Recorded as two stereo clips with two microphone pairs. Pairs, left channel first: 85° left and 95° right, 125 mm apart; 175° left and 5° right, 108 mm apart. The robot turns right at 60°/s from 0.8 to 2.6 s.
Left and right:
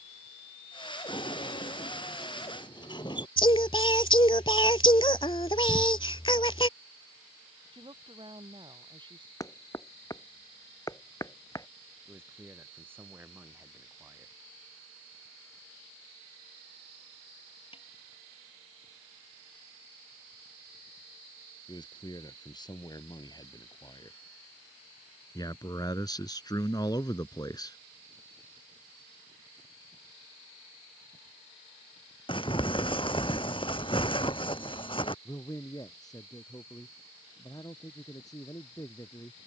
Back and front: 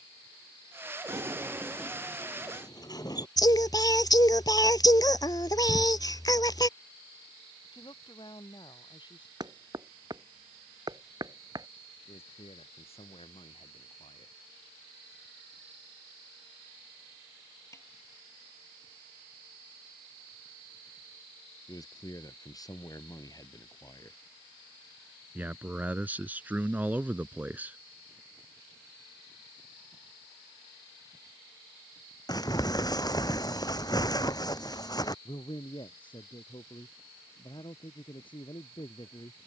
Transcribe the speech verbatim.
Jingle bells, jingle bells, jingle all the way. Oh, what fun! She looked around now as she... It was clear that from somewhere money had been acquired. It was clear that from somewhere money had been acquired. The apparatus is strewn all over the place. We'll win yet, said Dick hopefully, but I don't think we can achieve any big victory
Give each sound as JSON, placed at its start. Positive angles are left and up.
{"t": 1.1, "sound": "a sliding door", "azimuth_deg": 35}
{"t": 3.4, "sound": "singing", "azimuth_deg": 125}
{"t": 5.7, "sound": "crumpling", "azimuth_deg": 130}
{"t": 7.7, "sound": "a woman speaking", "azimuth_deg": -145}
{"t": 9.4, "sound": "knocking", "azimuth_deg": 30}
{"t": 12.1, "sound": "a man speaking", "azimuth_deg": -170}
{"t": 17.7, "sound": "a snare drum", "azimuth_deg": 120}
{"t": 21.7, "sound": "a man speaking", "azimuth_deg": 130}
{"t": 25.4, "sound": "a man speaking", "azimuth_deg": 60}
{"t": 32.3, "sound": "crumpling", "azimuth_deg": 125}
{"t": 35.2, "sound": "a man speaking", "azimuth_deg": 140}